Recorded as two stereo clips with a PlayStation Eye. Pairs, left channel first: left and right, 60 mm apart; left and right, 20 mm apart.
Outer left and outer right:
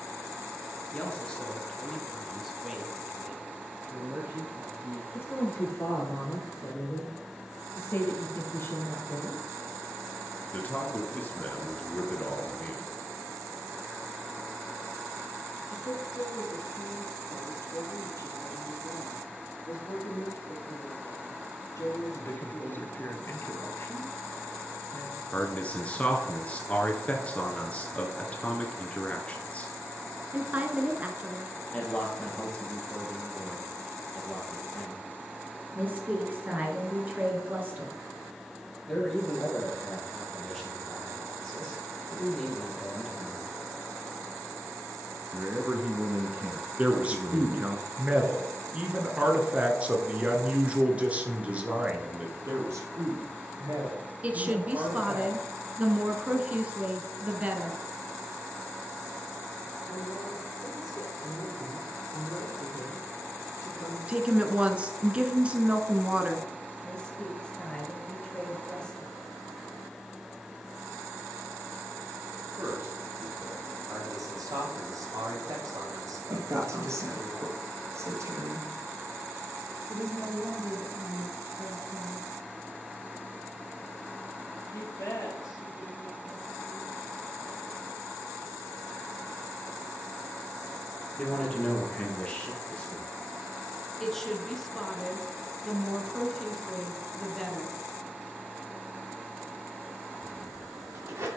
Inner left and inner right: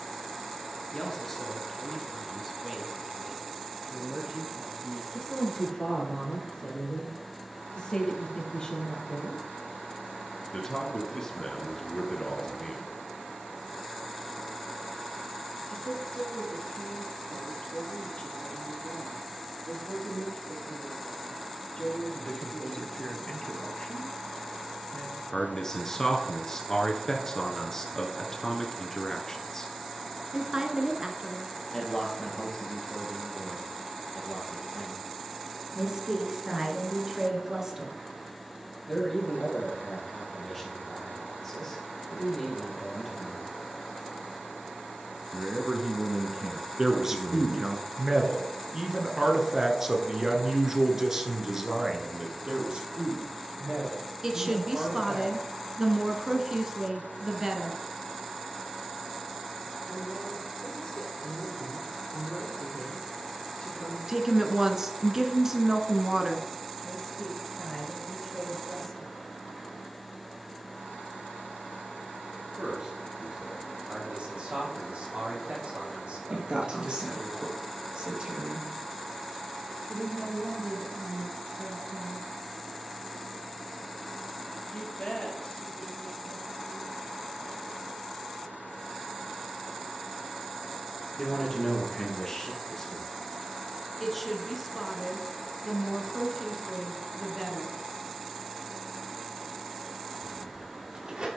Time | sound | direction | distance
0.9 | a man speaking | 25° left (ahead or behind) | 2 m
5.1 | a woman speaking | 40° left (ahead or behind) | 3 m
10.5 | a man speaking | 30° left (ahead or behind) | 1.9 m
15.7 | a woman speaking | 60° left (ahead or behind) | 3 m
22.1 | a man speaking | 45° left (ahead or behind) | 1.6 m
25.3 | a man speaking | 25° left (ahead or behind) | 1.4 m
30.3 | a woman speaking | 25° right (ahead or behind) | 1.2 m
31.7 | a man speaking | 20° left (ahead or behind) | 3 m
35.8 | a woman speaking | 25° right (ahead or behind) | 2.0 m
38.9 | a man speaking | 20° left (ahead or behind) | 3.5 m
45.3 | a man speaking | 25° right (ahead or behind) | 1.3 m
46.8 | a man speaking | 20° right (ahead or behind) | 1.6 m
52.5 | a man speaking | 50° right (ahead or behind) | 3 m
54.2 | a woman speaking | 20° right (ahead or behind) | 1.2 m
59.9 | a woman speaking | 55° left (ahead or behind) | 4 m
64.1 | a woman speaking | 20° right (ahead or behind) | 1.1 m
66.8 | a woman speaking | 15° left (ahead or behind) | 2.5 m
72.6 | a man speaking | 40° right (ahead or behind) | 2 m
73.9 | a man speaking | 75° right (ahead or behind) | 4.5 m
76.3 | a woman speaking | 50° right (ahead or behind) | 3 m
79.9 | a woman speaking | 45° right (ahead or behind) | 2 m
84.7 | a woman speaking | 70° left (ahead or behind) | 3.5 m
91.2 | a man speaking | 20° left (ahead or behind) | 3.5 m
94.0 | a woman speaking | 5° left (ahead or behind) | 1.6 m
100.2 | footsteps | 50° right (ahead or behind) | 5.5 m